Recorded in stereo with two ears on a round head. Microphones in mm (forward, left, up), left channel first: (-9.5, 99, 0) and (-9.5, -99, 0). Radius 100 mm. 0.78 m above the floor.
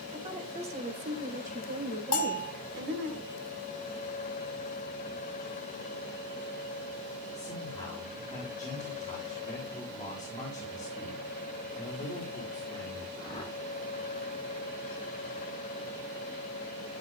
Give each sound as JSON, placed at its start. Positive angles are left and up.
{"t": 0.1, "sound": "a woman speaking", "side_deg": -25, "distance_m": 3.5}
{"t": 2.1, "sound": "a bell", "side_deg": 70, "distance_m": 1.6}
{"t": 7.3, "sound": "a man speaking", "side_deg": 20, "distance_m": 7.0}
{"t": 13.2, "sound": "a whoosh", "side_deg": 20, "distance_m": 6.0}